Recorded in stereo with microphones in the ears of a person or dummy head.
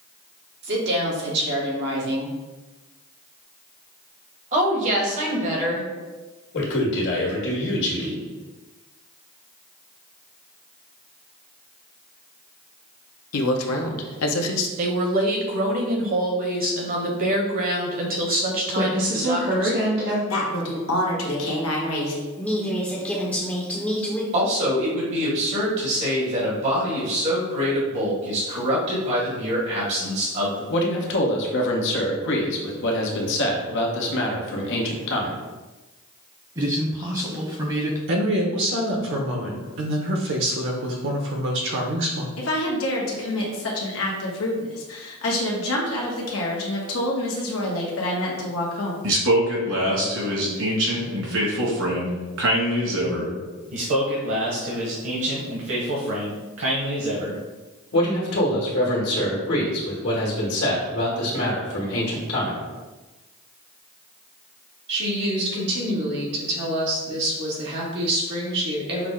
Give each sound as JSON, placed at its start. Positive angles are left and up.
{"t": 0.6, "sound": "a woman speaking", "side_deg": -65, "distance_m": 1.5}
{"t": 4.5, "sound": "a woman speaking", "side_deg": -40, "distance_m": 1.4}
{"t": 6.5, "sound": "a man speaking", "side_deg": 65, "distance_m": 1.5}
{"t": 13.3, "sound": "a man speaking", "side_deg": 85, "distance_m": 0.6}
{"t": 14.8, "sound": "a woman speaking", "side_deg": -45, "distance_m": 0.8}
{"t": 18.8, "sound": "a woman speaking", "side_deg": -60, "distance_m": 1.0}
{"t": 20.3, "sound": "a woman speaking", "side_deg": 80, "distance_m": 1.1}
{"t": 22.4, "sound": "a woman speaking", "side_deg": 10, "distance_m": 0.8}
{"t": 24.3, "sound": "a man speaking", "side_deg": -55, "distance_m": 1.8}
{"t": 30.7, "sound": "a man speaking", "side_deg": 70, "distance_m": 1.0}
{"t": 36.5, "sound": "a man speaking", "side_deg": -20, "distance_m": 0.7}
{"t": 38.1, "sound": "a woman speaking", "side_deg": -70, "distance_m": 0.8}
{"t": 42.4, "sound": "a woman speaking", "side_deg": 70, "distance_m": 1.0}
{"t": 49.0, "sound": "a man speaking", "side_deg": -75, "distance_m": 1.8}
{"t": 53.7, "sound": "a man speaking", "side_deg": -65, "distance_m": 1.0}
{"t": 57.9, "sound": "a man speaking", "side_deg": 85, "distance_m": 1.4}
{"t": 64.9, "sound": "a woman speaking", "side_deg": -65, "distance_m": 1.6}